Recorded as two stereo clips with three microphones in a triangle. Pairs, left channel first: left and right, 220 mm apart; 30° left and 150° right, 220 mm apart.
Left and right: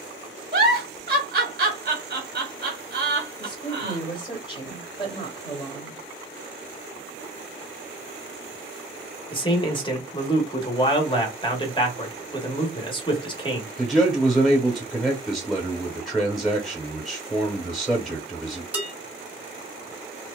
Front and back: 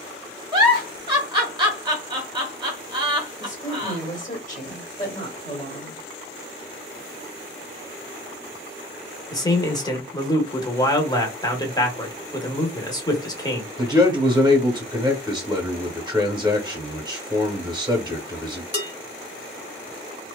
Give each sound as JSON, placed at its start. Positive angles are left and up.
{"t": 0.5, "sound": "a giggle", "azimuth_deg": -90, "distance_m": 1.0}
{"t": 3.4, "sound": "a woman speaking", "azimuth_deg": 40, "distance_m": 1.6}
{"t": 9.3, "sound": "a man speaking", "azimuth_deg": 70, "distance_m": 0.8}
{"t": 13.8, "sound": "a man speaking", "azimuth_deg": 180, "distance_m": 1.0}
{"t": 18.7, "sound": "dishes clattering", "azimuth_deg": -5, "distance_m": 1.4}